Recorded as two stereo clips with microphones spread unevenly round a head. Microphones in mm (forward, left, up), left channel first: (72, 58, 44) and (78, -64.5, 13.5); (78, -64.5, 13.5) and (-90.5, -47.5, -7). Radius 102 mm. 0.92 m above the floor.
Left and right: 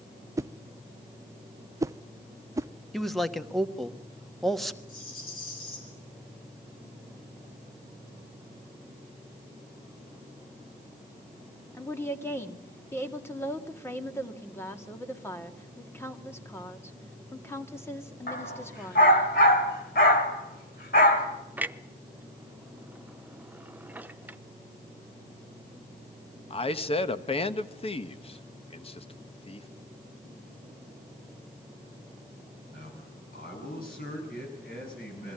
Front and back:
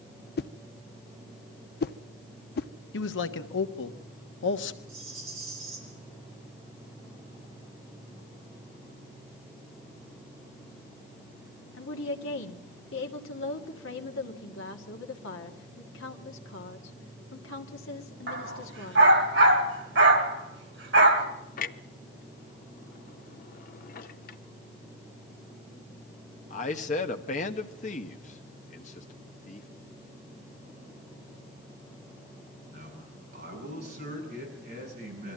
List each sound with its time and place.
0.4 s a whoosh: 15° right, 0.5 m
2.9 s a man speaking: straight ahead, 1.4 m
4.9 s a rattle: 120° left, 5.5 m
11.7 s a woman speaking: 20° left, 2 m
18.3 s a dog barking: 130° left, 2 m
21.6 s a clunk: straight ahead, 0.7 m
26.5 s a man speaking: 50° left, 1.2 m
32.7 s a man speaking: 125° left, 7.5 m